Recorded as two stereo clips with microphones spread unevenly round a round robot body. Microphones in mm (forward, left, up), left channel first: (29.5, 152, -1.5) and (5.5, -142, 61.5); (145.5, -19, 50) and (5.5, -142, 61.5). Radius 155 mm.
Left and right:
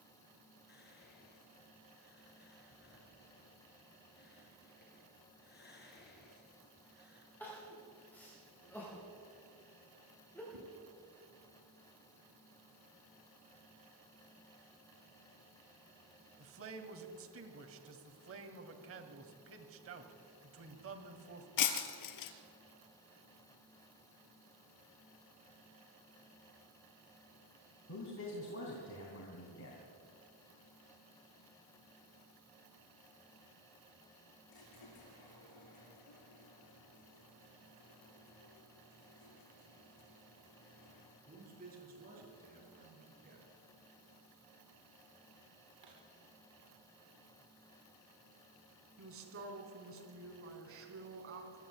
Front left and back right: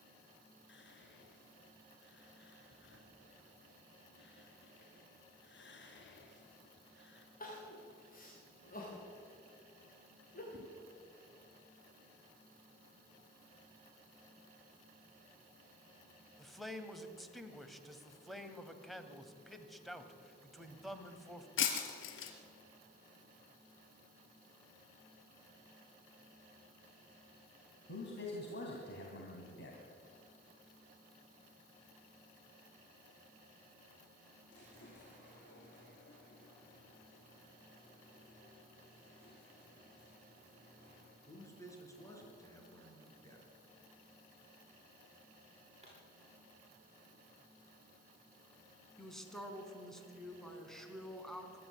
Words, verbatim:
The flame was extinguished as the flame of a candle was pinched out between thumb and forefinger. Whose business was it to have one of them together? Whose business was it to have one of them together? He was startled from this view by a shrill outcry.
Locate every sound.
0.7 s whispering: 30° left, 4.5 m
7.4 s crying: straight ahead, 7.5 m
10.5 s a whoosh: 95° right, 7.5 m
16.4 s a man speaking: 45° right, 2 m
21.6 s breaking glass: 65° left, 1.7 m
27.9 s a man speaking: 50° left, 3 m
34.5 s a squeak: 85° left, 7.5 m
41.3 s a man speaking: 30° right, 6 m
45.8 s a pop: 85° right, 9.5 m
49.0 s a man speaking: 45° right, 3.5 m